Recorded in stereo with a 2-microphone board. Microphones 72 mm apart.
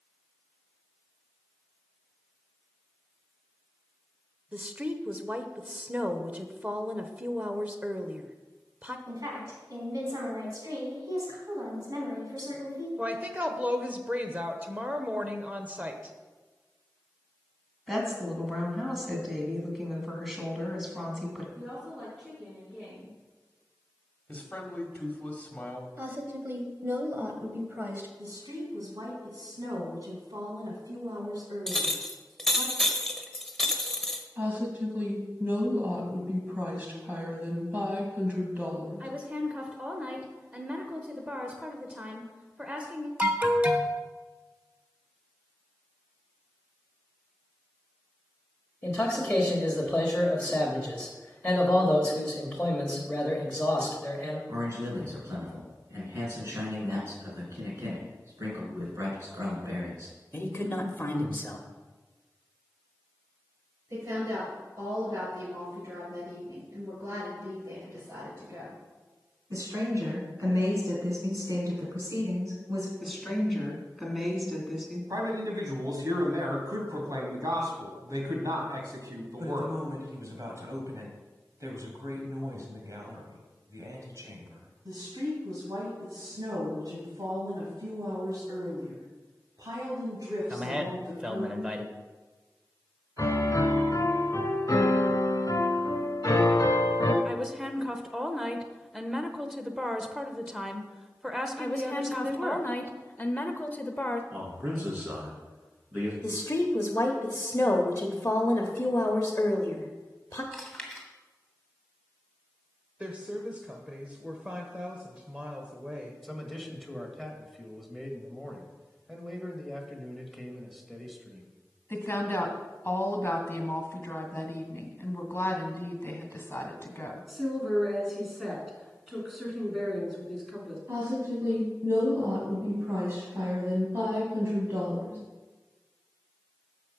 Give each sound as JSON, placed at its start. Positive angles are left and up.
{"t": 4.5, "sound": "a woman speaking", "side_deg": -20, "distance_m": 0.8}
{"t": 9.1, "sound": "a woman speaking", "side_deg": -55, "distance_m": 3.5}
{"t": 13.0, "sound": "a woman speaking", "side_deg": -20, "distance_m": 1.0}
{"t": 17.9, "sound": "a woman speaking", "side_deg": -5, "distance_m": 2.5}
{"t": 21.6, "sound": "a woman speaking", "side_deg": -10, "distance_m": 4.0}
{"t": 24.3, "sound": "a man speaking", "side_deg": 20, "distance_m": 1.6}
{"t": 26.0, "sound": "a woman speaking", "side_deg": -30, "distance_m": 1.6}
{"t": 28.2, "sound": "a woman speaking", "side_deg": -65, "distance_m": 3.0}
{"t": 31.7, "sound": "a clink", "side_deg": 5, "distance_m": 1.0}
{"t": 34.4, "sound": "a woman speaking", "side_deg": -25, "distance_m": 2.5}
{"t": 39.0, "sound": "a woman speaking", "side_deg": -20, "distance_m": 1.0}
{"t": 43.2, "sound": "an alarm", "side_deg": -20, "distance_m": 1.2}
{"t": 48.8, "sound": "a man speaking", "side_deg": 15, "distance_m": 1.5}
{"t": 54.5, "sound": "a man speaking", "side_deg": -40, "distance_m": 4.0}
{"t": 60.3, "sound": "a man speaking", "side_deg": 30, "distance_m": 1.3}
{"t": 63.9, "sound": "a woman speaking", "side_deg": -40, "distance_m": 5.0}
{"t": 69.5, "sound": "a woman speaking", "side_deg": -45, "distance_m": 3.5}
{"t": 73.0, "sound": "a woman speaking", "side_deg": 0, "distance_m": 3.0}
{"t": 75.1, "sound": "a man speaking", "side_deg": -55, "distance_m": 2.5}
{"t": 79.4, "sound": "a woman speaking", "side_deg": -50, "distance_m": 2.5}
{"t": 84.8, "sound": "a woman speaking", "side_deg": -55, "distance_m": 2.5}
{"t": 90.5, "sound": "a man speaking", "side_deg": -15, "distance_m": 1.1}
{"t": 93.2, "sound": "a piano", "side_deg": 45, "distance_m": 1.3}
{"t": 97.2, "sound": "a woman speaking", "side_deg": -10, "distance_m": 0.8}
{"t": 101.6, "sound": "a woman speaking", "side_deg": 25, "distance_m": 0.8}
{"t": 104.3, "sound": "a man speaking", "side_deg": -25, "distance_m": 4.5}
{"t": 106.2, "sound": "a woman speaking", "side_deg": 35, "distance_m": 1.1}
{"t": 110.5, "sound": "chewing", "side_deg": 10, "distance_m": 1.8}
{"t": 113.0, "sound": "a woman speaking", "side_deg": -20, "distance_m": 1.0}
{"t": 116.2, "sound": "a man speaking", "side_deg": -5, "distance_m": 1.7}
{"t": 121.9, "sound": "a woman speaking", "side_deg": 30, "distance_m": 2.0}
{"t": 127.3, "sound": "a woman speaking", "side_deg": 0, "distance_m": 3.0}
{"t": 130.9, "sound": "a woman speaking", "side_deg": -30, "distance_m": 2.5}